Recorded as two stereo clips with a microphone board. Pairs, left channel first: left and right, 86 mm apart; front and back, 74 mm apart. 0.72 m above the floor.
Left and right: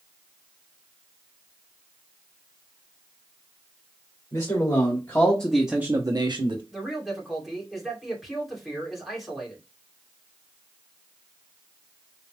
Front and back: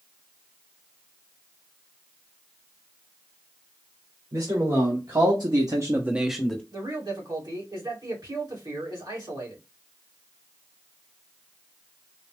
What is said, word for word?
Mister Malone called to the attention of the nation that the real difficulty is that the appeal to fear is isolated.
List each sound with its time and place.
4.3 s a man speaking: 145° left, 2 m; by 6.6 s 80° right, 1.1 m
6.7 s a man speaking: straight behind, 2 m